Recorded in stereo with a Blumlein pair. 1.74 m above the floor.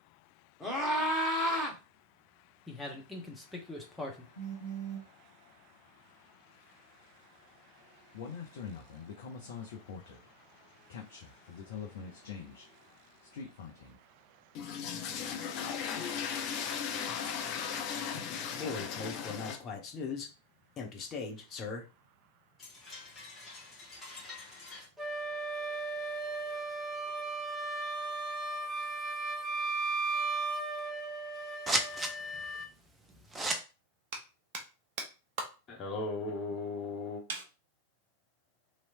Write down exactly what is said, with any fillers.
Ah! He had an inconspicuous party. One after another, the Commissar's reporter. Capture of the telephone exchange. Street fighting. Forward tape for a nice quiet snooze. Empty stage, sir. Hello.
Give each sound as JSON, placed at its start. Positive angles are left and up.
{"t": 0.6, "sound": "a scream", "azimuth_deg": 0, "distance_m": 1.5}
{"t": 2.7, "sound": "a man speaking", "azimuth_deg": 5, "distance_m": 1.0}
{"t": 4.3, "sound": "a phone buzzing", "azimuth_deg": 65, "distance_m": 2.0}
{"t": 8.1, "sound": "a man speaking", "azimuth_deg": 55, "distance_m": 0.6}
{"t": 14.6, "sound": "a toilet flushing", "azimuth_deg": 40, "distance_m": 0.5}
{"t": 18.6, "sound": "a man speaking", "azimuth_deg": 30, "distance_m": 1.0}
{"t": 22.6, "sound": "a chime", "azimuth_deg": 20, "distance_m": 1.4}
{"t": 25.0, "sound": "a flute", "azimuth_deg": -15, "distance_m": 0.7}
{"t": 31.7, "sound": "scissors", "azimuth_deg": -15, "distance_m": 0.6}
{"t": 34.1, "sound": "a clap", "azimuth_deg": -40, "distance_m": 0.9}
{"t": 35.7, "sound": "singing", "azimuth_deg": 25, "distance_m": 0.9}
{"t": 37.3, "sound": "a snare drum", "azimuth_deg": -60, "distance_m": 0.6}